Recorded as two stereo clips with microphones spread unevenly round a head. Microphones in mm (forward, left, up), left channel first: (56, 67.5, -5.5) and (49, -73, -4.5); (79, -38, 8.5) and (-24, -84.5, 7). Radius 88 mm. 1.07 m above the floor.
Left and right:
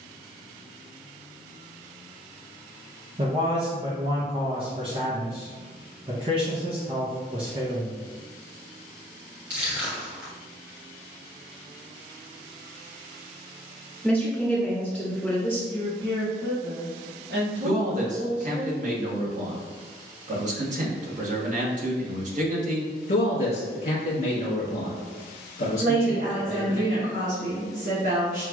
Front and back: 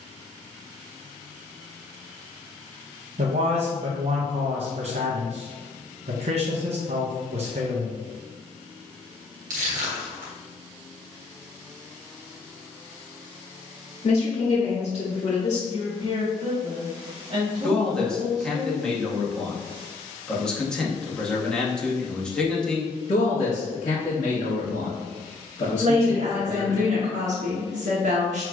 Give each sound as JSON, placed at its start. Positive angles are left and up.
{"t": 3.2, "sound": "a man speaking", "azimuth_deg": -150, "distance_m": 0.7}
{"t": 9.5, "sound": "crushing", "azimuth_deg": -175, "distance_m": 1.2}
{"t": 14.0, "sound": "a woman speaking", "azimuth_deg": -5, "distance_m": 1.3}
{"t": 15.7, "sound": "a woman speaking", "azimuth_deg": -105, "distance_m": 1.8}
{"t": 17.6, "sound": "a man speaking", "azimuth_deg": -60, "distance_m": 1.6}
{"t": 23.1, "sound": "a man speaking", "azimuth_deg": 70, "distance_m": 1.0}
{"t": 25.8, "sound": "a woman speaking", "azimuth_deg": -145, "distance_m": 1.0}